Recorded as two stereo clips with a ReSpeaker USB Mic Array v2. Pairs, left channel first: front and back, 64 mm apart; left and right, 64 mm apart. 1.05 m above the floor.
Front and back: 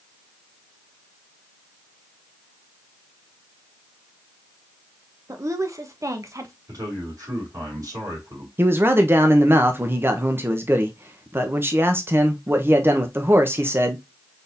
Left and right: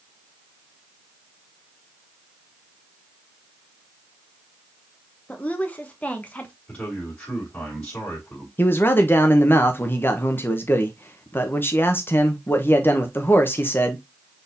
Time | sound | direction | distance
5.3 | a woman speaking | 155° left | 0.9 m
6.7 | a man speaking | 150° left | 2.5 m
8.6 | a man speaking | 135° left | 0.7 m